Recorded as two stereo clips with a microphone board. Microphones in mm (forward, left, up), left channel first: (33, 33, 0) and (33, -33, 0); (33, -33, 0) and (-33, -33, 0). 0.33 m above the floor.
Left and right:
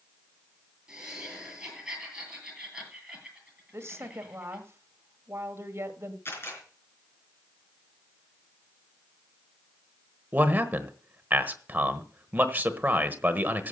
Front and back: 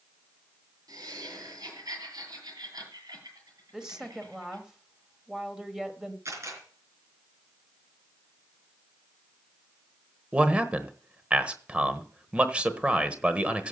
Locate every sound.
0.9 s laughter: 165° right, 7.5 m
3.7 s a woman speaking: 100° right, 1.5 m
6.2 s a camera shutter: 140° left, 4.5 m
10.3 s a man speaking: 125° right, 1.1 m